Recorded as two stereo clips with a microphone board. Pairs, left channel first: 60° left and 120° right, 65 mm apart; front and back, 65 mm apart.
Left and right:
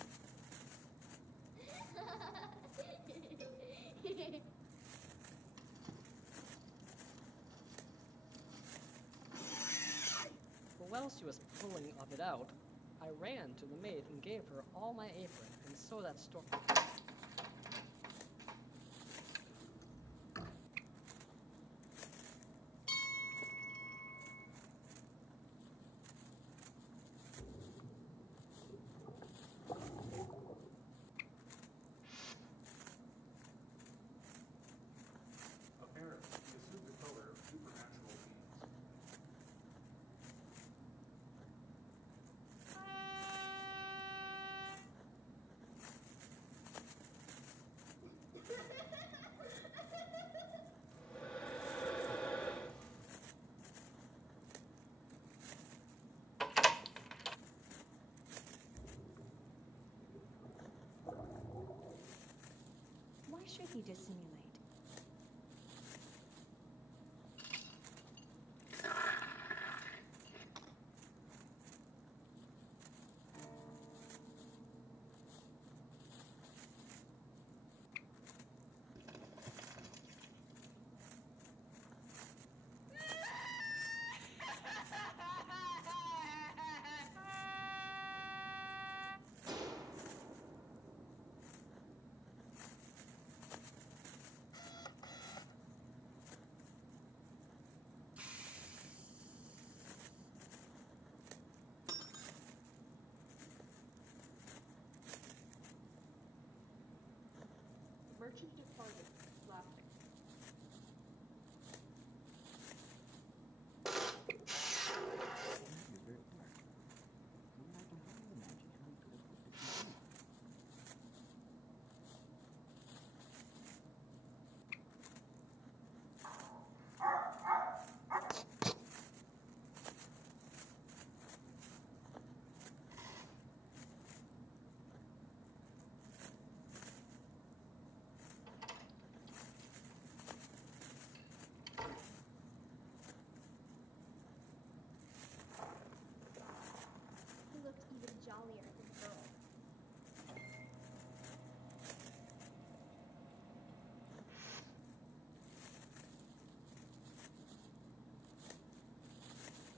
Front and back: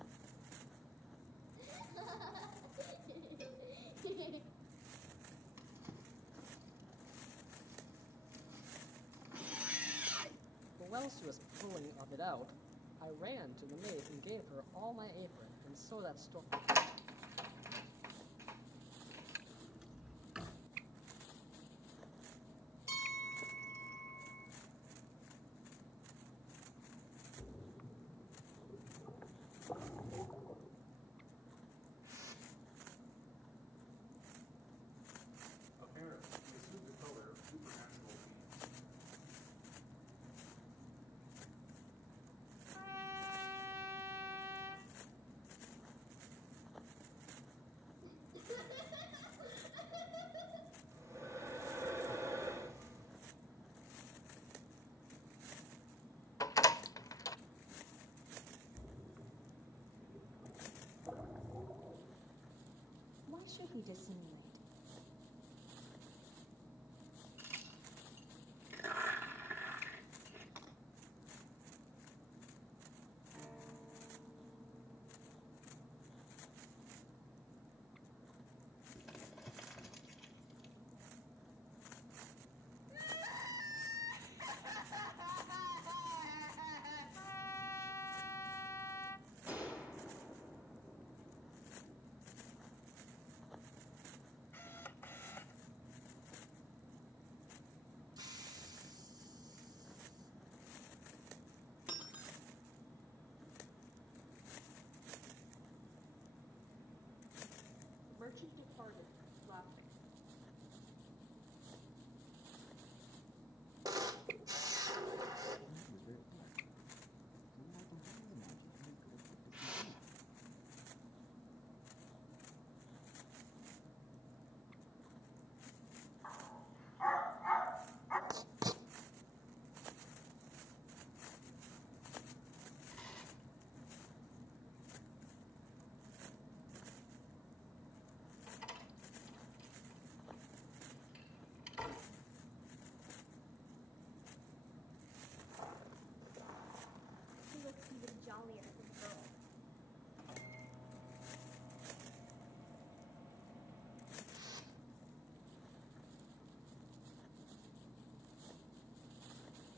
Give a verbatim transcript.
While she was pulling of it out, I ran to the maid and gave her all my apron and so that story. Apparently, he assumed the color of supernatural beings. Why should he dissimulate? The merchant departed, laughing. It was very dark. Come back and always imagine how he could have hoped to see you. Even jollier than the girl.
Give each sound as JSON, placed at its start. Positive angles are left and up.
{"t": 1.6, "sound": "laughter", "azimuth_deg": 160, "distance_m": 4.5}
{"t": 3.4, "sound": "a cowbell", "azimuth_deg": -115, "distance_m": 1.7}
{"t": 5.6, "sound": "a drawer", "azimuth_deg": -130, "distance_m": 3.5}
{"t": 9.3, "sound": "a zipper", "azimuth_deg": 110, "distance_m": 0.8}
{"t": 10.8, "sound": "a man speaking", "azimuth_deg": 160, "distance_m": 1.1}
{"t": 16.5, "sound": "a door slam", "azimuth_deg": -140, "distance_m": 1.1}
{"t": 19.5, "sound": "a sliding door", "azimuth_deg": 105, "distance_m": 9.0}
{"t": 22.9, "sound": "a bell", "azimuth_deg": 135, "distance_m": 3.5}
{"t": 27.4, "sound": "a splash", "azimuth_deg": 70, "distance_m": 0.5}
{"t": 32.0, "sound": "a whoosh", "azimuth_deg": 140, "distance_m": 3.0}
{"t": 35.8, "sound": "a man speaking", "azimuth_deg": -150, "distance_m": 8.5}
{"t": 42.7, "sound": "a trumpet", "azimuth_deg": -130, "distance_m": 3.5}
{"t": 48.0, "sound": "laughter", "azimuth_deg": -165, "distance_m": 7.0}
{"t": 50.9, "sound": "breathing", "azimuth_deg": 135, "distance_m": 2.0}
{"t": 56.4, "sound": "a door slam", "azimuth_deg": -30, "distance_m": 0.6}
{"t": 58.8, "sound": "a splash", "azimuth_deg": 110, "distance_m": 4.0}
{"t": 63.3, "sound": "a woman speaking", "azimuth_deg": 155, "distance_m": 2.5}
{"t": 67.4, "sound": "a crack", "azimuth_deg": 125, "distance_m": 2.5}
{"t": 70.5, "sound": "breaking glass", "azimuth_deg": -125, "distance_m": 7.5}
{"t": 73.3, "sound": "a guitar", "azimuth_deg": 110, "distance_m": 8.0}
{"t": 79.0, "sound": "crumpling", "azimuth_deg": -90, "distance_m": 3.5}
{"t": 82.9, "sound": "crying", "azimuth_deg": 150, "distance_m": 2.5}
{"t": 87.2, "sound": "a trumpet", "azimuth_deg": -50, "distance_m": 0.9}
{"t": 89.5, "sound": "a gunshot", "azimuth_deg": -120, "distance_m": 8.0}
{"t": 94.5, "sound": "a camera shutter", "azimuth_deg": 60, "distance_m": 0.7}
{"t": 98.2, "sound": "a hiss", "azimuth_deg": 170, "distance_m": 2.0}
{"t": 101.9, "sound": "breaking glass", "azimuth_deg": -115, "distance_m": 3.0}
{"t": 108.1, "sound": "a woman speaking", "azimuth_deg": -145, "distance_m": 4.5}
{"t": 113.8, "sound": "a camera shutter", "azimuth_deg": 155, "distance_m": 1.7}
{"t": 115.7, "sound": "a man speaking", "azimuth_deg": -10, "distance_m": 0.7}
{"t": 119.5, "sound": "a whoosh", "azimuth_deg": -110, "distance_m": 3.0}
{"t": 126.2, "sound": "a dog barking", "azimuth_deg": -85, "distance_m": 6.5}
{"t": 128.3, "sound": "writing", "azimuth_deg": 155, "distance_m": 0.7}
{"t": 132.9, "sound": "tearing paper", "azimuth_deg": -85, "distance_m": 5.0}
{"t": 138.5, "sound": "a door slam", "azimuth_deg": -110, "distance_m": 9.0}
{"t": 145.4, "sound": "footsteps", "azimuth_deg": 180, "distance_m": 7.0}
{"t": 147.5, "sound": "a woman speaking", "azimuth_deg": -120, "distance_m": 3.0}
{"t": 150.2, "sound": "a microwave", "azimuth_deg": -125, "distance_m": 9.5}
{"t": 154.3, "sound": "a whoosh", "azimuth_deg": -175, "distance_m": 3.0}